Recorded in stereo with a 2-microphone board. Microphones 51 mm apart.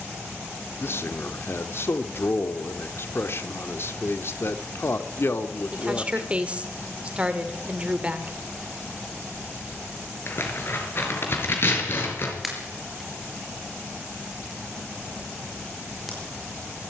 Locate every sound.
0.8 s a man speaking: 50° left (ahead or behind), 1.3 m
5.7 s a woman speaking: 25° right (ahead or behind), 2 m
10.3 s tearing paper: 45° left (ahead or behind), 4.5 m
12.4 s a pop: centre (ahead or behind), 5.5 m